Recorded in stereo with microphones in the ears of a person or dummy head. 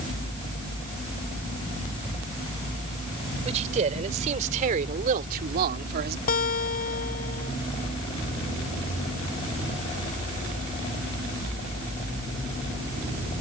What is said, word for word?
Which he did, and it seems tarried a little too long for his...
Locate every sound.
3.5 s a man speaking: 35° right (ahead or behind); by 6.2 s 55° right (ahead or behind)
6.3 s a guitar: 45° left (ahead or behind)